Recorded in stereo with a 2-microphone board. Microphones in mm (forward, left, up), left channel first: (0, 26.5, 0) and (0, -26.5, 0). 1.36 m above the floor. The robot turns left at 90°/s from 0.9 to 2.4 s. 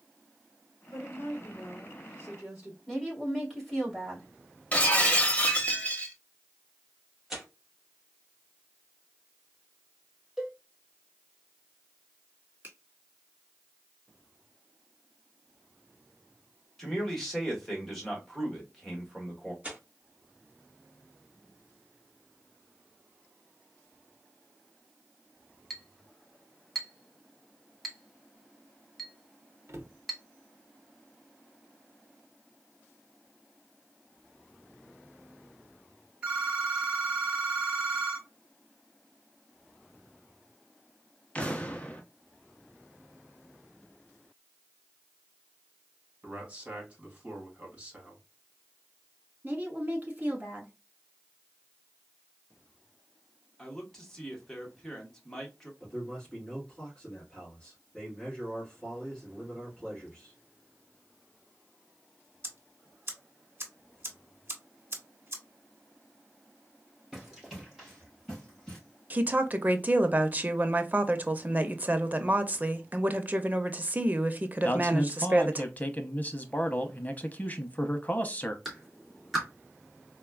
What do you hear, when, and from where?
0.9 s a woman speaking: 105° left, 1.5 m; by 2.8 s 30° right, 1.5 m
2.9 s a woman speaking: centre (ahead or behind), 2.5 m
4.7 s breaking glass: 25° left (ahead or behind), 0.9 m
7.3 s tearing paper: 5° right (ahead or behind), 1.4 m
10.4 s a cowbell: 5° right (ahead or behind), 0.8 m
12.6 s a finger snap: 40° right (ahead or behind), 1.6 m
16.8 s a man speaking: centre (ahead or behind), 1.5 m
19.6 s tearing paper: 25° right (ahead or behind), 2.5 m
25.7 s a clink: centre (ahead or behind), 0.9 m
29.7 s a cupboard door: 60° right (ahead or behind), 0.7 m
36.2 s a phone ringing: 20° right (ahead or behind), 3 m
41.4 s an explosion: 20° left (ahead or behind), 0.7 m
46.2 s a man speaking: 25° right (ahead or behind), 2.5 m
49.4 s a woman speaking: 35° right (ahead or behind), 1.9 m
53.6 s a man speaking: 10° left (ahead or behind), 1.2 m
55.8 s a man speaking: 10° left (ahead or behind), 2.5 m
62.4 s ticking: 45° right (ahead or behind), 1.1 m
67.1 s running footsteps: 10° right (ahead or behind), 2.5 m; by 68.8 s 5° left (ahead or behind), 3 m
69.1 s a woman speaking: 30° right (ahead or behind), 0.6 m
74.6 s a man speaking: 30° left (ahead or behind), 0.6 m
78.7 s a clap: 5° right (ahead or behind), 1.8 m